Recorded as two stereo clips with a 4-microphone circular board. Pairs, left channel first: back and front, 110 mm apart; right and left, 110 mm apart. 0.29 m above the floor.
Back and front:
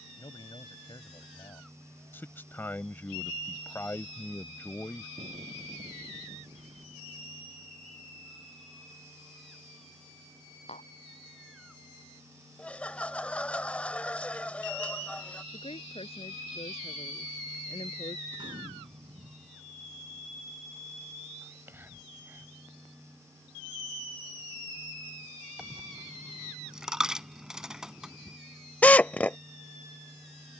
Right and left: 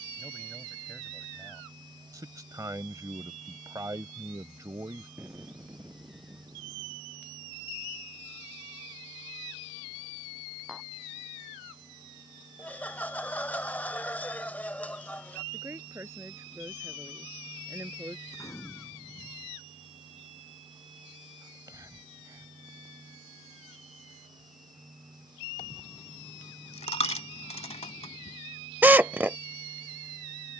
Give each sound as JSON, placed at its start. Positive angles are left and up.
{"t": 0.2, "sound": "a man speaking", "azimuth_deg": -170}
{"t": 2.1, "sound": "a man speaking", "azimuth_deg": 125}
{"t": 5.2, "sound": "an explosion", "azimuth_deg": 25}
{"t": 10.7, "sound": "tapping", "azimuth_deg": 175}
{"t": 12.6, "sound": "laughter", "azimuth_deg": -130}
{"t": 15.5, "sound": "a woman speaking", "azimuth_deg": 155}
{"t": 18.3, "sound": "a gunshot", "azimuth_deg": -30}
{"t": 21.4, "sound": "whispering", "azimuth_deg": 55}
{"t": 25.6, "sound": "a dropped coin", "azimuth_deg": -85}
{"t": 28.8, "sound": "a drill", "azimuth_deg": 130}